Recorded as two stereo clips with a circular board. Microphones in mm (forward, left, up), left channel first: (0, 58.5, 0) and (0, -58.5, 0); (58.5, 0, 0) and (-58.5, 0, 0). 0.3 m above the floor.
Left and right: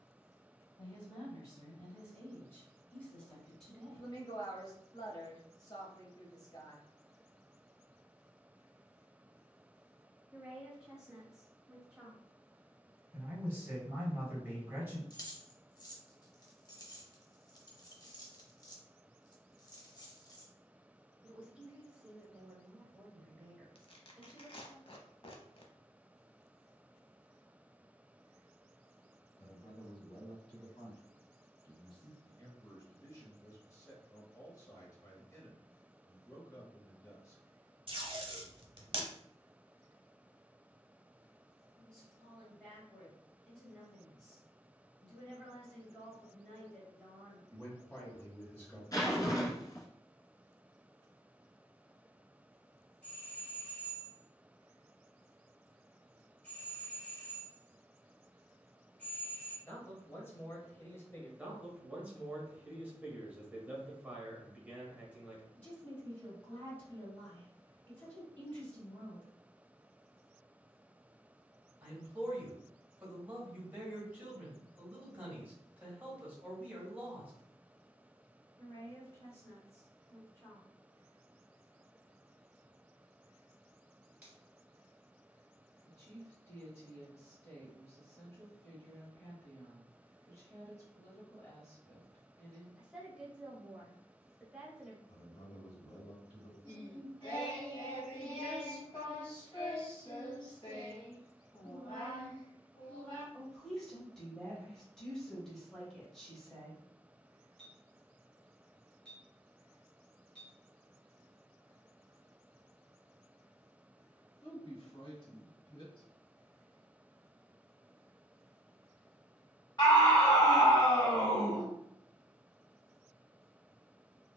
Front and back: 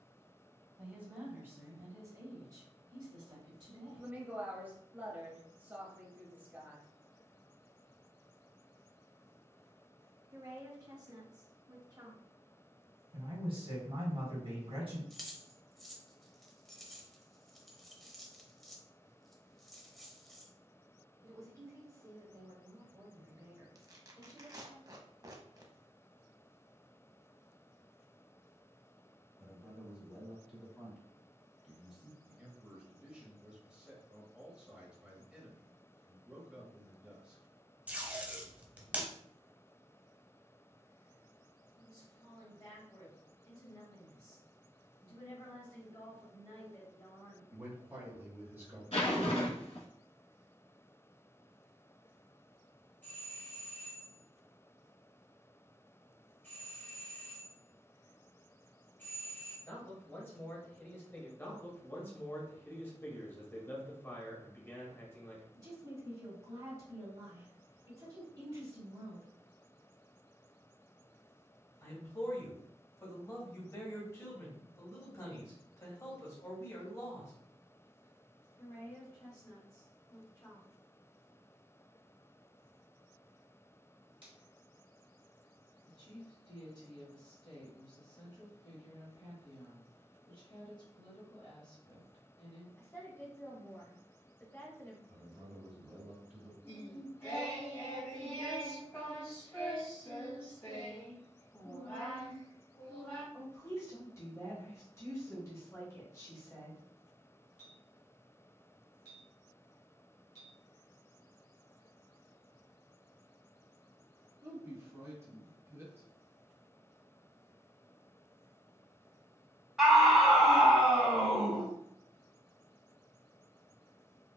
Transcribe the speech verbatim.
By his manner, sir, and his age, he's the second today. Flamingo hours fluttered softly through the sky. Puree of chestnuts with chalk. When I was sick, my mother bade Gretchen. It was easy to see that they were not ordinary bears, and she looked happy. Her brother was well up to the front. Did you see? The Emperor's division was beset on all sides by the enemy and broke up in the dusk. He was falling backward into nothingness, into an everlasting gulf of night at dawn. He went quietly with his governor. Not looked once more at the hideous figures. Not looked once more at the hideous figures as they left the fire and began acting like. It just makes me feel glad to be alive. It's such an interesting world. I implore you, for the love you bear your children, the little cunnies, to help us, or we are lost. Array of chestnuts with chalk. The chief deity of the state was the central figure in a pantheon, which had its political aspect, and it... I said a good deal more, but that's an... My brother was well up to the... Oh, please don't do that. I do so dislike it, she said. Don't be frightened, Pit. Ow!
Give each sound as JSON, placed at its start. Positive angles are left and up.
{"t": 0.8, "sound": "a woman speaking", "azimuth_deg": 105, "distance_m": 1.8}
{"t": 3.9, "sound": "a woman speaking", "azimuth_deg": 115, "distance_m": 1.1}
{"t": 10.3, "sound": "a woman speaking", "azimuth_deg": -170, "distance_m": 1.6}
{"t": 13.1, "sound": "a man speaking", "azimuth_deg": -165, "distance_m": 2.0}
{"t": 15.1, "sound": "keys jangling", "azimuth_deg": 85, "distance_m": 0.6}
{"t": 21.2, "sound": "a woman speaking", "azimuth_deg": -160, "distance_m": 1.0}
{"t": 23.8, "sound": "tearing paper", "azimuth_deg": 125, "distance_m": 0.6}
{"t": 29.4, "sound": "a man speaking", "azimuth_deg": 95, "distance_m": 1.7}
{"t": 32.2, "sound": "a man speaking", "azimuth_deg": 105, "distance_m": 1.2}
{"t": 37.9, "sound": "tape being pulled", "azimuth_deg": -105, "distance_m": 0.7}
{"t": 41.8, "sound": "a woman speaking", "azimuth_deg": 10, "distance_m": 1.4}
{"t": 47.5, "sound": "a man speaking", "azimuth_deg": 130, "distance_m": 1.6}
{"t": 48.9, "sound": "a zipper", "azimuth_deg": 30, "distance_m": 0.8}
{"t": 53.0, "sound": "a doorbell", "azimuth_deg": 35, "distance_m": 1.4}
{"t": 59.7, "sound": "a man speaking", "azimuth_deg": 50, "distance_m": 1.1}
{"t": 61.4, "sound": "a man speaking", "azimuth_deg": -35, "distance_m": 0.9}
{"t": 65.5, "sound": "a woman speaking", "azimuth_deg": 150, "distance_m": 1.8}
{"t": 71.8, "sound": "a man speaking", "azimuth_deg": -35, "distance_m": 1.6}
{"t": 78.6, "sound": "a woman speaking", "azimuth_deg": 40, "distance_m": 1.7}
{"t": 84.2, "sound": "a finger snap", "azimuth_deg": -165, "distance_m": 1.9}
{"t": 85.8, "sound": "a woman speaking", "azimuth_deg": 30, "distance_m": 1.4}
{"t": 92.8, "sound": "a woman speaking", "azimuth_deg": -20, "distance_m": 1.0}
{"t": 95.1, "sound": "a man speaking", "azimuth_deg": 95, "distance_m": 1.7}
{"t": 96.6, "sound": "singing", "azimuth_deg": 60, "distance_m": 1.7}
{"t": 103.3, "sound": "a woman speaking", "azimuth_deg": 10, "distance_m": 1.1}
{"t": 107.6, "sound": "a clink", "azimuth_deg": 10, "distance_m": 1.4}
{"t": 114.4, "sound": "a woman speaking", "azimuth_deg": 120, "distance_m": 1.9}
{"t": 119.8, "sound": "a scream", "azimuth_deg": 100, "distance_m": 1.7}